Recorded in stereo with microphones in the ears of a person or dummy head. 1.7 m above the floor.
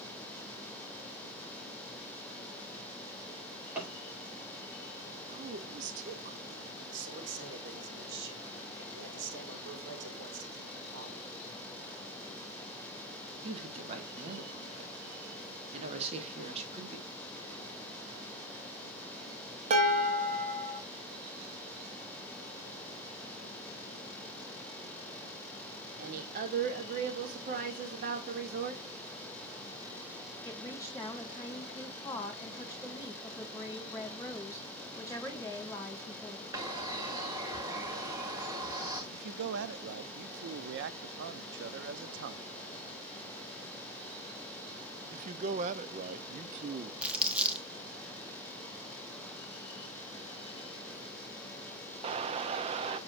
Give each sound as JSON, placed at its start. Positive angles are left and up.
{"t": 3.3, "sound": "a drawer", "side_deg": -10, "distance_m": 4.5}
{"t": 5.3, "sound": "a woman speaking", "side_deg": -45, "distance_m": 0.7}
{"t": 6.8, "sound": "a man speaking", "side_deg": -65, "distance_m": 1.9}
{"t": 13.4, "sound": "a man speaking", "side_deg": -35, "distance_m": 1.7}
{"t": 19.7, "sound": "dishes clattering", "side_deg": -40, "distance_m": 1.6}
{"t": 26.0, "sound": "a woman speaking", "side_deg": -50, "distance_m": 1.0}
{"t": 30.4, "sound": "a woman speaking", "side_deg": 15, "distance_m": 1.3}
{"t": 36.5, "sound": "a bird", "side_deg": -20, "distance_m": 1.8}
{"t": 39.1, "sound": "a man speaking", "side_deg": -60, "distance_m": 0.5}
{"t": 45.1, "sound": "a man speaking", "side_deg": -45, "distance_m": 0.6}
{"t": 47.0, "sound": "crumpling", "side_deg": -10, "distance_m": 0.8}
{"t": 52.0, "sound": "an explosion", "side_deg": -35, "distance_m": 0.6}